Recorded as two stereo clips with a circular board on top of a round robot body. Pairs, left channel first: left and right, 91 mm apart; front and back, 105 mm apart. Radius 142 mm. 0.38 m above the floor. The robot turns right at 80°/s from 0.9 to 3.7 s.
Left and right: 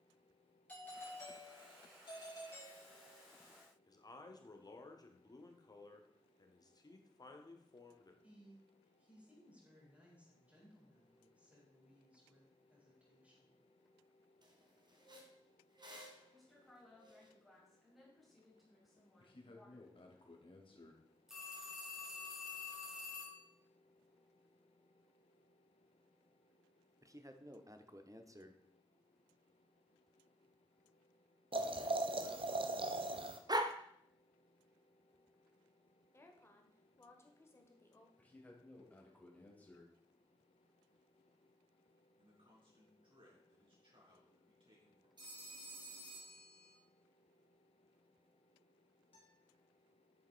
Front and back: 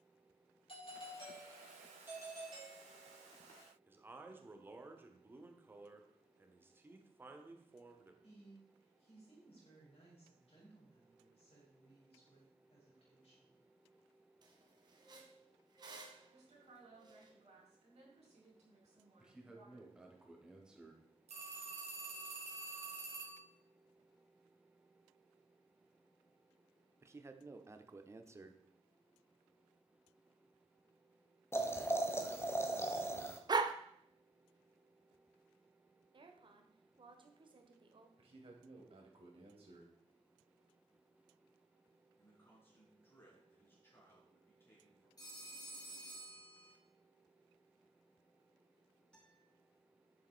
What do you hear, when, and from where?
0.7 s a doorbell: 20° left, 5 m; by 3.2 s 155° right, 5 m
3.9 s a man speaking: 115° left, 1.7 m
8.2 s a woman speaking: 20° right, 4.5 m
14.4 s a squeak: 130° right, 2.0 m
16.3 s a woman speaking: straight behind, 5.5 m
19.2 s a man speaking: 100° left, 2.5 m
21.3 s a phone ringing: 175° right, 4 m
27.0 s a man speaking: 125° right, 1.2 m
31.5 s boiling: 70° right, 0.9 m
33.5 s a dog barking: 130° right, 0.8 m
36.1 s a woman speaking: 150° left, 1.7 m
38.2 s a man speaking: 160° left, 3.5 m
42.2 s a man speaking: 70° right, 5.5 m
45.2 s a phone ringing: 55° right, 6 m
49.1 s a guitar: 80° left, 3.5 m